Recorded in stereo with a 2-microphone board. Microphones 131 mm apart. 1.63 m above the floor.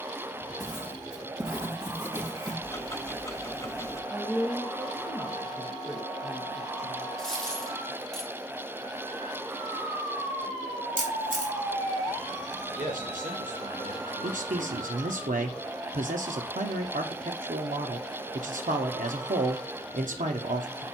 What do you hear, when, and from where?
0.6 s writing: 30° right (ahead or behind), 2.5 m
2.6 s ticking: 25° left (ahead or behind), 1.1 m
4.1 s a woman speaking: 20° right (ahead or behind), 1.4 m
7.2 s a dropped coin: 5° left (ahead or behind), 2.5 m
11.0 s a camera shutter: 75° right (ahead or behind), 3 m
12.8 s a man speaking: 80° right, 2 m
14.2 s a man speaking: 85° right, 0.8 m